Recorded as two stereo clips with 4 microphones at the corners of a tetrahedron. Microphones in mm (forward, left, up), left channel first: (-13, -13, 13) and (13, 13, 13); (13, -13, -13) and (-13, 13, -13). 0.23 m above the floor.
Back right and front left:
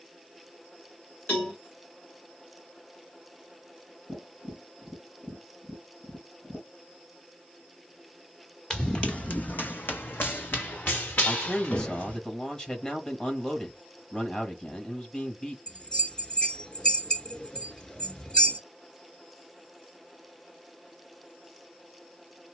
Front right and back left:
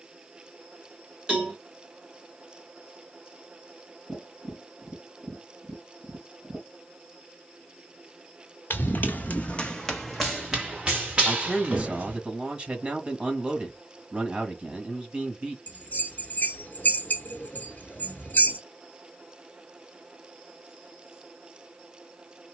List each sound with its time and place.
1.3 s a cowbell: 165° right, 3.5 m
4.1 s tapping: 165° right, 3.5 m
8.7 s running footsteps: 65° right, 1.0 m; by 12.2 s 175° right, 2 m
11.2 s a man speaking: straight behind, 1.5 m
15.7 s a bell: 75° right, 0.9 m